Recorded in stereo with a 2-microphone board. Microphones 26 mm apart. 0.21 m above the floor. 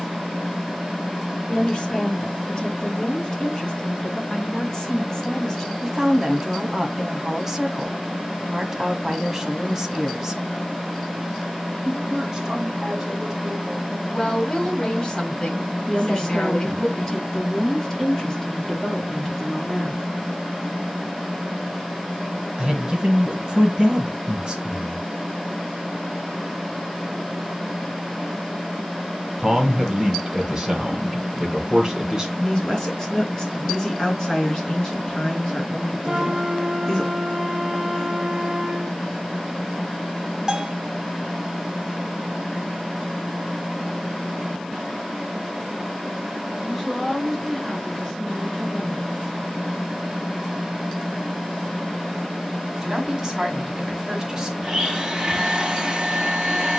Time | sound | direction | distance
1.5 | a woman speaking | 30° left (ahead or behind) | 2.5 m
4.3 | a woman speaking | 30° left (ahead or behind) | 1.4 m
5.8 | a woman speaking | 15° right (ahead or behind) | 1.2 m
11.8 | a woman speaking | 15° right (ahead or behind) | 1.0 m
14.1 | a woman speaking | 30° left (ahead or behind) | 2 m
15.9 | a woman speaking | 15° left (ahead or behind) | 2.5 m
22.6 | a man speaking | 35° right (ahead or behind) | 1.4 m
29.4 | a man speaking | 25° right (ahead or behind) | 1.7 m
32.4 | a woman speaking | 30° left (ahead or behind) | 3 m
36.0 | a flute | 30° right (ahead or behind) | 0.9 m
40.5 | a bell | 25° right (ahead or behind) | 0.9 m
46.6 | a woman speaking | 5° left (ahead or behind) | 3.5 m
52.8 | a man speaking | 20° right (ahead or behind) | 1.6 m
54.6 | a blender | 25° right (ahead or behind) | 1.2 m